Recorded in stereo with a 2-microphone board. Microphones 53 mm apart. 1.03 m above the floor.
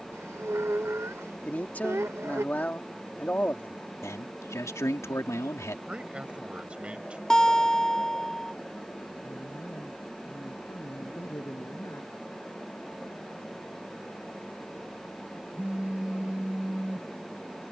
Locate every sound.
0.1 s a squeak: 60° right (ahead or behind)
1.4 s a man speaking: 30° left (ahead or behind)
4.0 s a man speaking: 70° left (ahead or behind)
5.9 s a man speaking: 20° right (ahead or behind)
7.3 s a guitar: 10° left (ahead or behind)
9.2 s a woman speaking: 55° left (ahead or behind)
15.6 s a phone buzzing: 25° right (ahead or behind)